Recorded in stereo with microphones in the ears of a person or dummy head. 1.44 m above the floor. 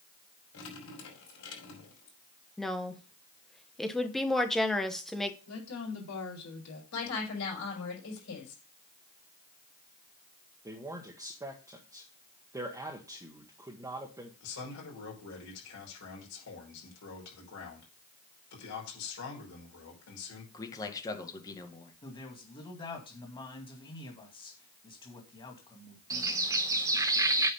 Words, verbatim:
No, it would be more generous to make... Let down the bars, Odette. My time from now onward is his. They weren't expectant. Their attitude could not have been... The sun had a rope ready to cast round its horns and throw it to the ground. But the ox was stronger than the rope, and soon... Greek-like struggles would be no more. Though there was little doubt in the minds of any of us as to what the outcome would be.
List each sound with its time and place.
0.5 s dripping: 80° left, 5.5 m
2.6 s a woman speaking: 5° left (ahead or behind), 1.1 m
5.5 s a woman speaking: 85° left, 4.5 m
6.9 s a woman speaking: 85° left, 6 m
10.7 s a man speaking: 10° right (ahead or behind), 1.1 m
14.4 s a man speaking: 90° left, 5 m
20.5 s a man speaking: 20° left (ahead or behind), 1.6 m
22.0 s a man speaking: 25° left (ahead or behind), 2.5 m
26.1 s a bird: 20° right (ahead or behind), 0.8 m